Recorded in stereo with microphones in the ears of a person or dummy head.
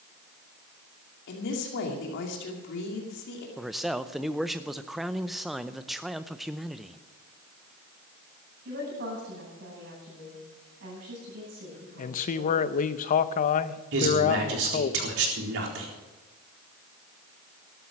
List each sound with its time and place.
1.3 s a woman speaking: 65° left (ahead or behind), 2.5 m
3.6 s a man speaking: 10° right (ahead or behind), 0.6 m
8.7 s a woman speaking: 70° right (ahead or behind), 9.5 m
12.0 s a man speaking: 35° left (ahead or behind), 0.7 m
13.9 s a man speaking: 70° right (ahead or behind), 4 m